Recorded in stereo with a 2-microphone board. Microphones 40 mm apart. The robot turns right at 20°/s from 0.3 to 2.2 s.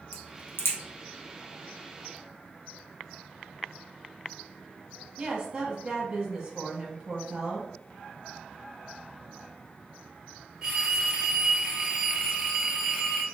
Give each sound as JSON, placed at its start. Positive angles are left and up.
{"t": 0.1, "sound": "a crack", "side_deg": 75, "distance_m": 1.2}
{"t": 5.2, "sound": "a woman speaking", "side_deg": -20, "distance_m": 1.0}
{"t": 10.6, "sound": "a phone ringing", "side_deg": -15, "distance_m": 1.1}